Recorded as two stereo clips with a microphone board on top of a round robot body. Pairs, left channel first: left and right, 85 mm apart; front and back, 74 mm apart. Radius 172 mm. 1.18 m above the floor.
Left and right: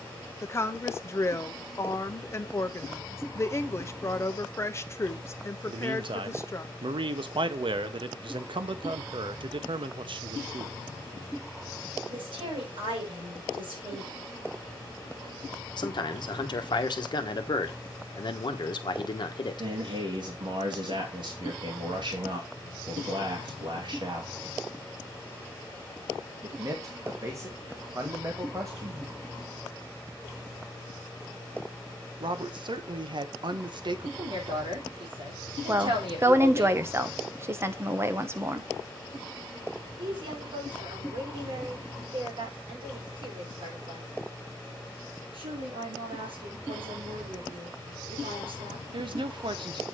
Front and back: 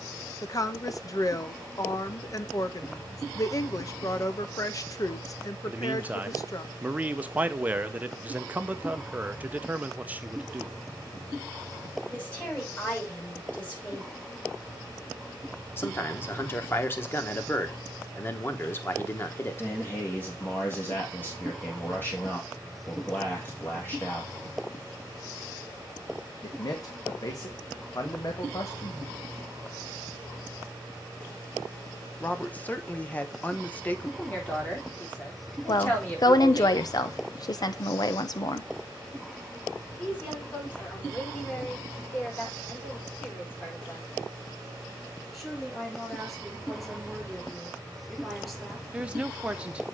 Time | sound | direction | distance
0.4 | a woman speaking | 35° left | 1.1 m
5.7 | a man speaking | 110° right | 0.7 m
12.1 | a woman speaking | 70° right | 5.5 m
15.8 | a man speaking | 60° left | 1.3 m
19.6 | a man speaking | 60° right | 2 m
26.4 | a man speaking | 35° right | 1.6 m
32.2 | a woman speaking | 65° right | 1.0 m
34.2 | a woman speaking | 65° right | 4 m
35.7 | a woman speaking | 30° right | 1.0 m
40.0 | a woman speaking | 65° right | 5.5 m
45.3 | a woman speaking | 85° right | 4 m
48.9 | a woman speaking | 105° right | 1.2 m